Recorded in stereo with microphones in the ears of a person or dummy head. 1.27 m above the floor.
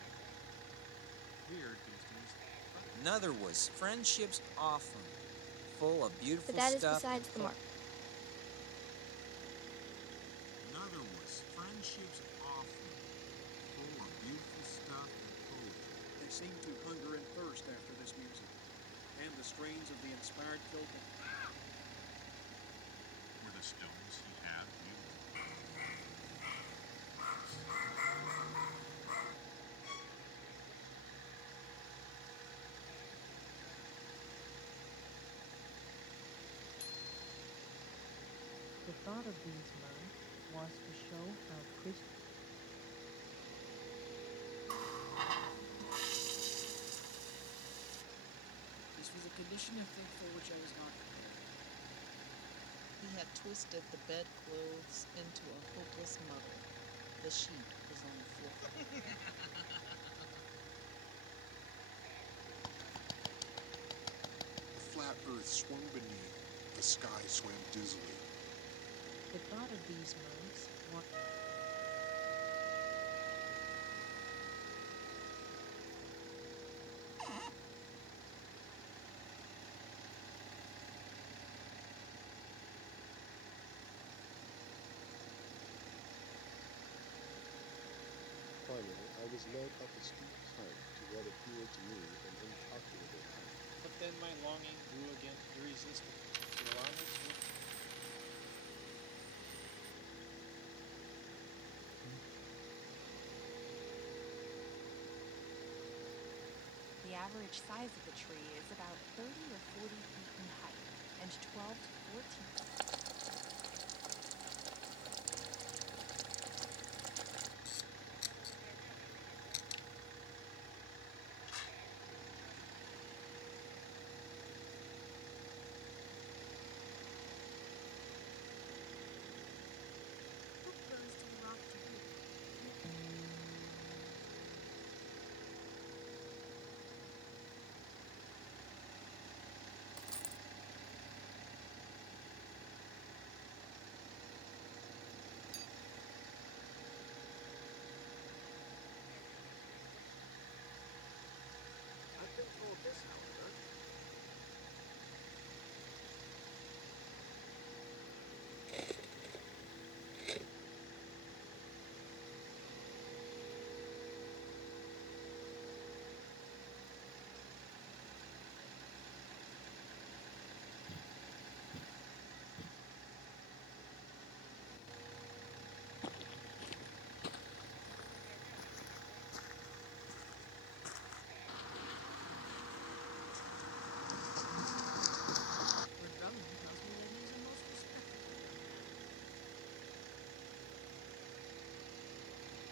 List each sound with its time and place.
1.5 s a man speaking: 65° left (ahead or behind); by 2.8 s 70° left (ahead or behind)
2.9 s a man speaking: 80° right
6.5 s a woman speaking: 5° right (ahead or behind)
10.6 s a man speaking: 90° left
16.2 s a man speaking: 60° left (ahead or behind)
21.2 s a shout: 60° left (ahead or behind)
23.4 s a man speaking: 80° left
25.4 s a dog barking: 55° left (ahead or behind)
29.8 s a violin: 75° left (ahead or behind)
36.8 s a bicycle bell: 70° left (ahead or behind)
38.9 s a woman speaking: 5° left (ahead or behind)
44.7 s a running tap: 75° right (ahead or behind)
49.0 s a man speaking: 90° left
53.0 s a woman speaking: 50° right (ahead or behind)
58.6 s laughter: 60° left (ahead or behind)
62.6 s a clap: 25° left (ahead or behind)
64.8 s a man speaking: 70° right (ahead or behind)
69.3 s a woman speaking: 35° right (ahead or behind)
71.1 s a flute: 35° right (ahead or behind)
77.2 s a cupboard door: centre (ahead or behind)
88.7 s a man speaking: 25° left (ahead or behind)
93.8 s a man speaking: 45° right (ahead or behind)
96.3 s a dropped coin: 30° right (ahead or behind)
102.0 s breathing: 80° left
107.0 s a woman speaking: centre (ahead or behind)
112.5 s boiling: 30° right (ahead or behind)
117.7 s a camera shutter: 85° left
119.7 s a finger snap: 25° left (ahead or behind)
121.5 s a clap: 75° left (ahead or behind)
130.7 s a woman speaking: 70° left (ahead or behind)
132.8 s a guitar: 10° left (ahead or behind)
140.0 s a dropped coin: centre (ahead or behind)
145.5 s a bell: 40° right (ahead or behind)
152.2 s a man speaking: 75° left (ahead or behind)
158.7 s cutlery clinking: centre (ahead or behind)
170.9 s a thud: 25° left (ahead or behind)
176.0 s footsteps: 10° left (ahead or behind); by 181.2 s 70° left (ahead or behind)
181.5 s running footsteps: 75° left (ahead or behind); by 185.9 s 70° left (ahead or behind)
186.0 s a woman speaking: 75° left (ahead or behind)